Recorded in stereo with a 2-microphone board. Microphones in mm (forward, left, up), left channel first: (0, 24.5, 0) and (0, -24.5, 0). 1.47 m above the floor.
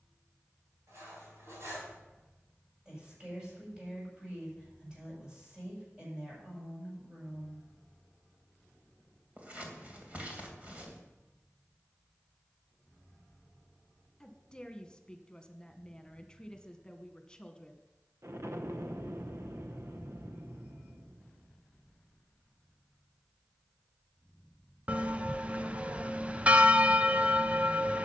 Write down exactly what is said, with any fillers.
They scarcely dared breathe until it was safe in their own room. How dare you speak to us in that manner and treat us as though we were children?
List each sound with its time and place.
0.9 s cutlery clinking: 65° right (ahead or behind), 7 m
2.9 s a woman speaking: 20° right (ahead or behind), 7 m
9.4 s scissors: 30° right (ahead or behind), 2.5 m
14.2 s a woman speaking: 15° left (ahead or behind), 1.5 m
18.2 s an explosion: 70° right (ahead or behind), 0.9 m
24.9 s a bell: 25° right (ahead or behind), 0.5 m